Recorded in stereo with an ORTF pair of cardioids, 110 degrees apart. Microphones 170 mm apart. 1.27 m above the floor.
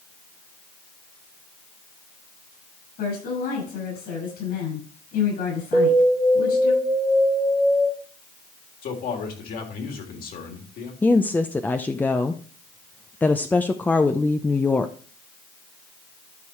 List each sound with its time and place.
3.0 s a woman speaking: 60° left, 6.5 m
5.7 s an alarm: 5° right, 1.2 m
8.8 s a man speaking: 60° left, 3.5 m
11.0 s a woman speaking: 10° left, 0.6 m